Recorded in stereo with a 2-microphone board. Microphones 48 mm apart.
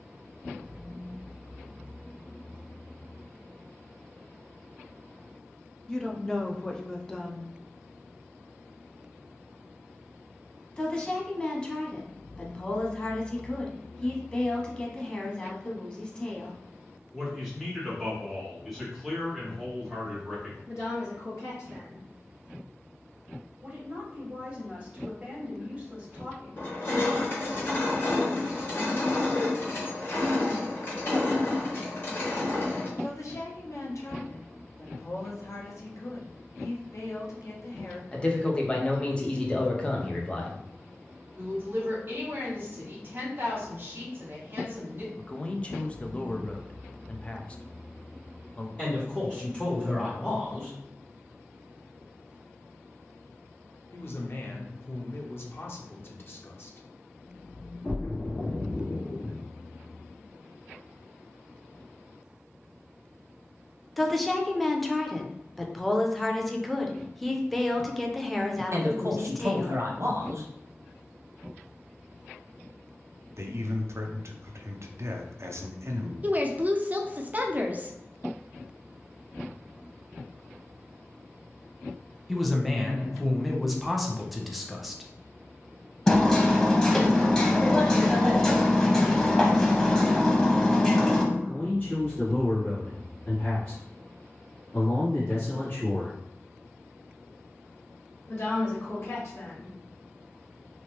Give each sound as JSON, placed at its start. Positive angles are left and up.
{"t": 5.9, "sound": "a woman speaking", "side_deg": 10, "distance_m": 0.6}
{"t": 10.8, "sound": "a woman speaking", "side_deg": 20, "distance_m": 0.9}
{"t": 17.1, "sound": "a man speaking", "side_deg": 0, "distance_m": 1.8}
{"t": 20.7, "sound": "a woman speaking", "side_deg": 70, "distance_m": 2.0}
{"t": 23.6, "sound": "a woman speaking", "side_deg": -20, "distance_m": 1.7}
{"t": 26.6, "sound": "crushing", "side_deg": 45, "distance_m": 2.0}
{"t": 33.0, "sound": "a woman speaking", "side_deg": 70, "distance_m": 1.0}
{"t": 38.1, "sound": "a man speaking", "side_deg": 20, "distance_m": 0.8}
{"t": 41.4, "sound": "a woman speaking", "side_deg": -40, "distance_m": 1.6}
{"t": 45.2, "sound": "a man speaking", "side_deg": 25, "distance_m": 0.5}
{"t": 48.8, "sound": "a man speaking", "side_deg": 20, "distance_m": 2.0}
{"t": 53.9, "sound": "a man speaking", "side_deg": 45, "distance_m": 0.8}
{"t": 57.8, "sound": "a splash", "side_deg": 35, "distance_m": 1.8}
{"t": 64.0, "sound": "a woman speaking", "side_deg": 0, "distance_m": 0.6}
{"t": 68.7, "sound": "a man speaking", "side_deg": -60, "distance_m": 0.8}
{"t": 73.4, "sound": "a man speaking", "side_deg": -60, "distance_m": 0.6}
{"t": 76.2, "sound": "a woman speaking", "side_deg": -30, "distance_m": 0.5}
{"t": 82.3, "sound": "a man speaking", "side_deg": 0, "distance_m": 0.7}
{"t": 86.1, "sound": "hammering", "side_deg": 15, "distance_m": 0.8}
{"t": 91.3, "sound": "a man speaking", "side_deg": 25, "distance_m": 1.6}
{"t": 98.3, "sound": "a woman speaking", "side_deg": 55, "distance_m": 1.3}